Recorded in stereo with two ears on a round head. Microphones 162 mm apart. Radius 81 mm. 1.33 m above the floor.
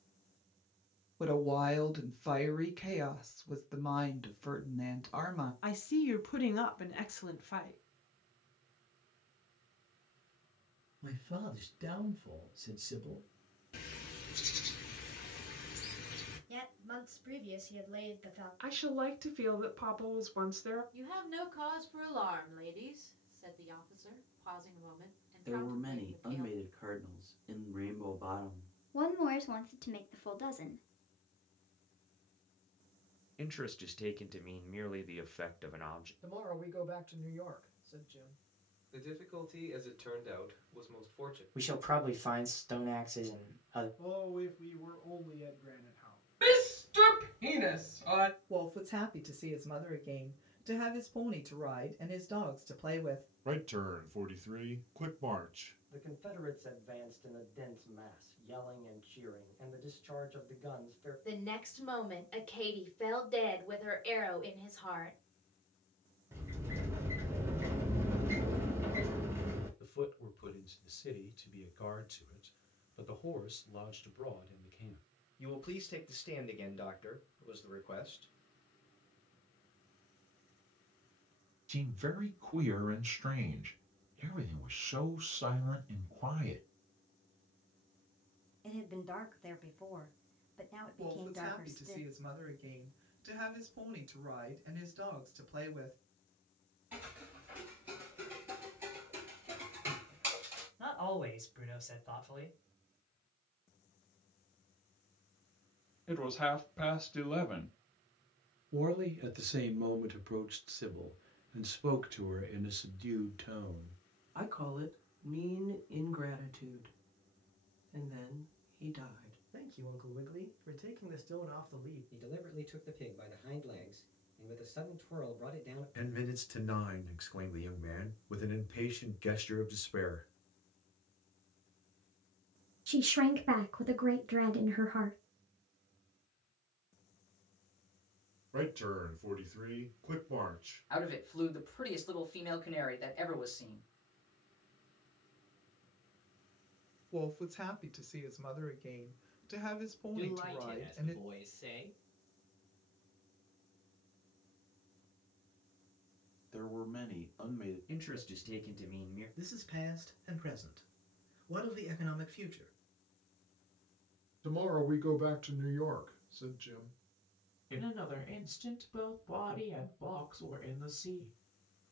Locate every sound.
1.2 s a woman speaking: centre (ahead or behind), 0.6 m
5.6 s a woman speaking: 60° left (ahead or behind), 0.5 m
11.0 s a man speaking: 50° right (ahead or behind), 1.2 m
13.7 s a bird: 50° left (ahead or behind), 0.6 m
16.5 s a woman speaking: 65° right (ahead or behind), 1.1 m
18.6 s a woman speaking: 80° right, 0.7 m
20.9 s a woman speaking: 60° right (ahead or behind), 0.9 m
25.4 s a man speaking: 20° right (ahead or behind), 1.2 m
28.9 s a woman speaking: 50° left (ahead or behind), 0.5 m
33.4 s a man speaking: centre (ahead or behind), 0.5 m
36.2 s a woman speaking: 15° right (ahead or behind), 1.4 m
38.9 s a man speaking: 5° right (ahead or behind), 1.4 m
41.5 s a man speaking: 15° right (ahead or behind), 0.9 m
44.0 s a man speaking: 15° left (ahead or behind), 1.7 m
46.4 s a shout: 45° right (ahead or behind), 1.8 m
48.5 s a woman speaking: 20° right (ahead or behind), 0.6 m
53.5 s a man speaking: 35° right (ahead or behind), 0.5 m
55.9 s a man speaking: 10° right (ahead or behind), 1.5 m
61.2 s a woman speaking: 5° left (ahead or behind), 1.4 m
66.3 s a sliding door: 15° right (ahead or behind), 0.5 m
69.8 s a man speaking: 60° left (ahead or behind), 0.9 m
75.4 s a man speaking: 30° left (ahead or behind), 0.9 m
81.7 s a man speaking: 40° right (ahead or behind), 0.7 m
88.6 s a woman speaking: 5° left (ahead or behind), 0.9 m
91.0 s a woman speaking: 70° right (ahead or behind), 1.1 m
96.9 s footsteps: 10° right (ahead or behind), 2.0 m
100.8 s a man speaking: 5° right (ahead or behind), 1.6 m
106.1 s a man speaking: 5° left (ahead or behind), 0.7 m
108.7 s a man speaking: 60° right (ahead or behind), 0.6 m
114.3 s a woman speaking: 50° right (ahead or behind), 1.4 m
119.5 s a man speaking: 60° right (ahead or behind), 1.0 m
122.1 s a man speaking: 10° right (ahead or behind), 1.3 m
126.0 s a man speaking: 85° left, 0.7 m
132.9 s a woman speaking: 70° right (ahead or behind), 0.5 m
138.5 s a man speaking: 70° right (ahead or behind), 1.0 m
140.9 s a man speaking: 20° left (ahead or behind), 1.4 m
147.1 s a woman speaking: centre (ahead or behind), 0.5 m
150.2 s a man speaking: 35° left (ahead or behind), 1.2 m
156.5 s a man speaking: 5° left (ahead or behind), 0.9 m
157.9 s a man speaking: 15° left (ahead or behind), 1.8 m
159.4 s a man speaking: 55° right (ahead or behind), 1.0 m
164.4 s a woman speaking: 75° right (ahead or behind), 1.1 m
167.7 s a woman speaking: 15° left (ahead or behind), 1.6 m